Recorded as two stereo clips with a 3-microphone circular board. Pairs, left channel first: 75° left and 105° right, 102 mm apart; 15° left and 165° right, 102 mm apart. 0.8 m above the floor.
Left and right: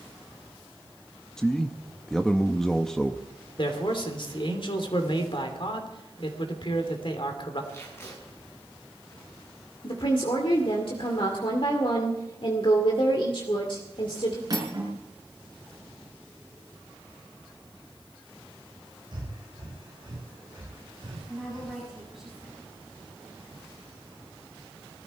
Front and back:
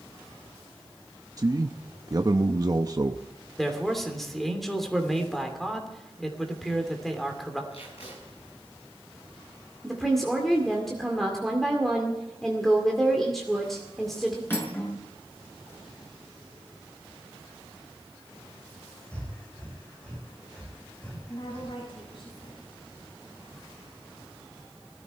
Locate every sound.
1.4 s a man speaking: 160° left, 0.7 m
3.6 s a man speaking: 105° left, 3 m
7.7 s tape being pulled: 10° left, 8.5 m
9.8 s a woman speaking: 105° left, 2 m
14.5 s cutlery clinking: 50° right, 5 m
19.1 s breathing: 60° right, 7 m
21.3 s a woman speaking: 15° right, 7.5 m